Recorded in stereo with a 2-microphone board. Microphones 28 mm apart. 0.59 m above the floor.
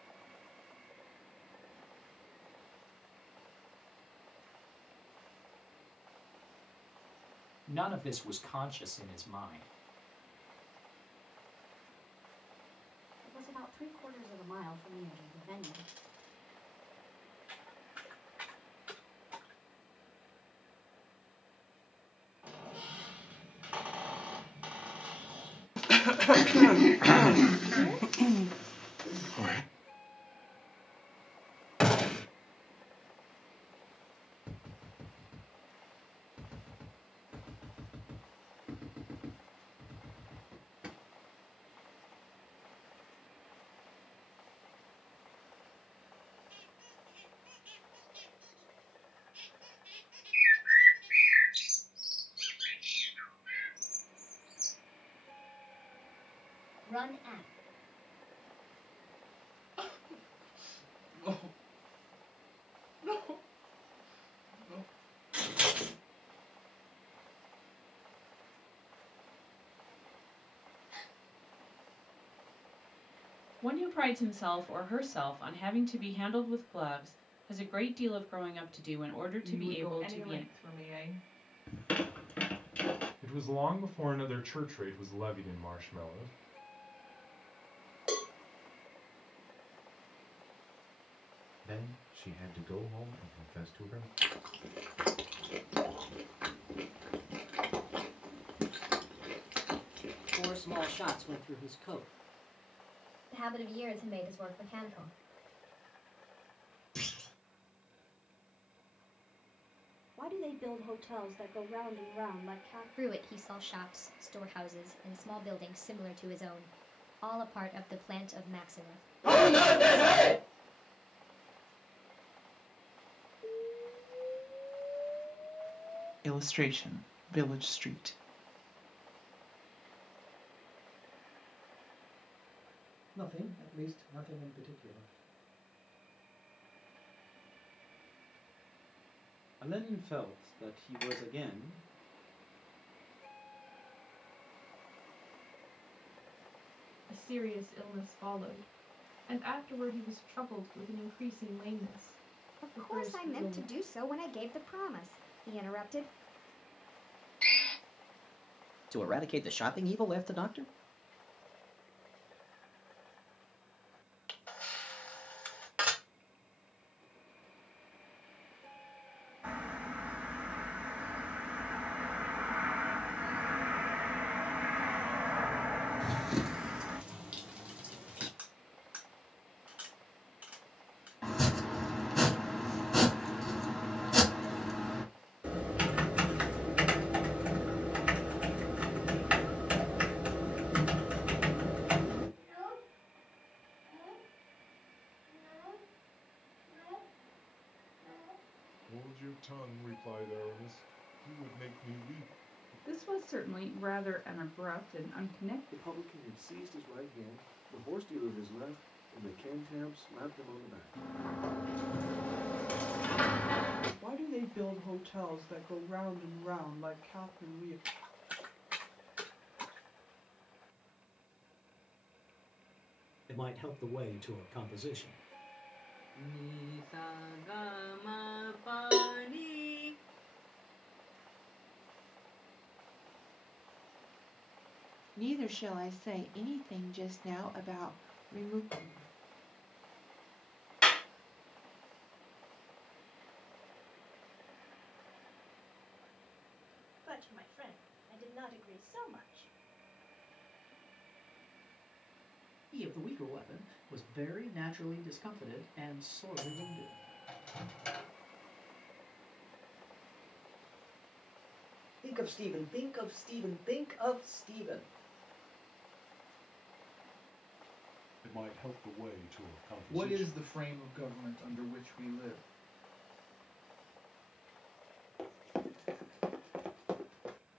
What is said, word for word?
None of this was conscious in his mind. It was about three quarters of a mile from the edge of the venue. Run app. No. No. No. One who prides himself or herself on having to be handled with gloves has a great deal of growing up to do in order to you be able to be. For me, eh? It was long before another church rate was levied in Marshmallows. Then she had to go home and confess to her Four small shots went through his coat. The habit of years had made his work mechanical. Why do they build hotels that go round and round like cat? Through it he saw shops, storehouses, and small buildings similar to his own, all a part of the plant of Maximuth. Illustration: Village Street. Nothing, at least nothing in particular. Allenin felt that he was again a serious illness followed, and afterward he was troubled with an increasing lameness. Of course I meant to do so when I gave the promise, he interrupted. To eradicate the shopping evil, asked the doctor. Hold your tongue, replied Aramis. You would make me weep. This was certainly rather an abrupt and unconnected. The publican had seized his right hand, the horse dealer his left, and the cantab slapped him on the back. Why do they build hotels that go round and round like Catherine Wheel? It might help the way to a composition. Ni sa ga ma pa ni. Neither shall I say anything just now about remove. But, my friend, I did not agree so much. He of the weaker weapon was very naturally discomfited and sorely wounded. Think of Stephen, think of Stephen, think of Stephen. It might help the way to a composition. What is the frame of government under which we live?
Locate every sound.
7.7 s a man speaking: 15° right (ahead or behind), 1.6 m
13.2 s a woman speaking: 50° right (ahead or behind), 2.5 m
15.6 s a dropped coin: 85° right, 2 m
17.5 s footsteps: 60° right (ahead or behind), 3 m; by 19.6 s 80° right, 2.5 m
22.4 s a squeak: 70° right (ahead or behind), 2.5 m
25.8 s throat clearing: 15° left (ahead or behind), 0.6 m
31.8 s a gunshot: 20° left (ahead or behind), 0.7 m
34.5 s tapping: 60° right (ahead or behind), 2.0 m
40.5 s a drawer: 45° right (ahead or behind), 1.1 m
46.5 s a squeak: 75° right (ahead or behind), 2 m
50.3 s a bird: 20° right (ahead or behind), 0.7 m
56.9 s a woman speaking: 50° right (ahead or behind), 1.6 m
59.8 s crying: 60° right (ahead or behind), 2.5 m
65.3 s scissors: 60° right (ahead or behind), 1.9 m
70.9 s a gasp: 90° right, 2.5 m
73.6 s a woman speaking: centre (ahead or behind), 1.3 m
79.4 s a woman speaking: 65° right (ahead or behind), 1.8 m
81.7 s a squeak: 60° left (ahead or behind), 0.8 m
83.2 s a man speaking: 40° right (ahead or behind), 2.0 m
88.1 s a cowbell: 35° right (ahead or behind), 1.4 m
91.6 s a man speaking: 70° right (ahead or behind), 3 m
94.2 s chewing: 60° right (ahead or behind), 0.9 m
100.4 s a man speaking: 40° left (ahead or behind), 1.0 m
103.3 s a woman speaking: 60° right (ahead or behind), 3 m
107.0 s a clunk: 25° left (ahead or behind), 0.9 m
110.2 s a woman speaking: 55° right (ahead or behind), 1.6 m
113.0 s a woman speaking: 20° right (ahead or behind), 0.8 m
119.2 s a shout: 25° left (ahead or behind), 1.6 m
123.4 s an explosion: 65° left (ahead or behind), 0.7 m
126.2 s a woman speaking: 20° right (ahead or behind), 0.7 m
133.2 s a man speaking: 45° right (ahead or behind), 2.5 m
139.6 s a man speaking: 40° right (ahead or behind), 0.9 m
140.9 s cutlery clinking: 50° left (ahead or behind), 1.1 m
147.1 s a woman speaking: 70° right (ahead or behind), 2.5 m
152.6 s a woman speaking: 20° left (ahead or behind), 0.7 m
157.4 s a drill: 45° left (ahead or behind), 0.6 m
158.9 s a man speaking: 25° left (ahead or behind), 0.6 m
164.3 s a camera shutter: 80° left, 1.1 m
165.8 s dishes clattering: 75° right (ahead or behind), 1.6 m
169.4 s a bird: 80° right, 2.5 m
176.0 s running footsteps: 15° left (ahead or behind), 0.6 m; by 178.3 s 55° right (ahead or behind), 2 m
178.4 s cutlery clinking: 80° right, 2 m
181.2 s chopping: 5° left (ahead or behind), 1.4 m
185.4 s typing on a keyboard: 50° right (ahead or behind), 2.5 m
192.4 s a child speaking: 65° right (ahead or behind), 2.5 m
198.9 s a man speaking: 5° left (ahead or behind), 1.1 m
202.9 s a woman speaking: 25° left (ahead or behind), 1.1 m
205.7 s a man speaking: 40° right (ahead or behind), 1.2 m
210.9 s a sliding door: 70° left (ahead or behind), 0.7 m
214.0 s a woman speaking: 45° right (ahead or behind), 2.5 m
217.8 s footsteps: 35° right (ahead or behind), 0.6 m; by 219.9 s 65° right (ahead or behind), 2.5 m
223.3 s a man speaking: centre (ahead or behind), 1.2 m
226.2 s singing: 60° left (ahead or behind), 1.0 m
228.9 s a cowbell: 55° right (ahead or behind), 1.8 m
235.2 s a woman speaking: 10° left (ahead or behind), 0.8 m
238.7 s a piano: 85° left, 0.6 m
240.8 s a clap: 30° left (ahead or behind), 1.8 m
247.1 s a woman speaking: 65° right (ahead or behind), 1.8 m
252.7 s a man speaking: 55° right (ahead or behind), 1.6 m
256.4 s a microwave: 40° left (ahead or behind), 1.2 m
262.0 s a man speaking: 55° right (ahead or behind), 2.5 m
268.2 s a man speaking: 35° right (ahead or behind), 1.4 m
269.9 s a man speaking: 70° right (ahead or behind), 2.5 m
275.2 s running footsteps: 10° left (ahead or behind), 1.1 m; by 277.4 s 45° right (ahead or behind), 1.8 m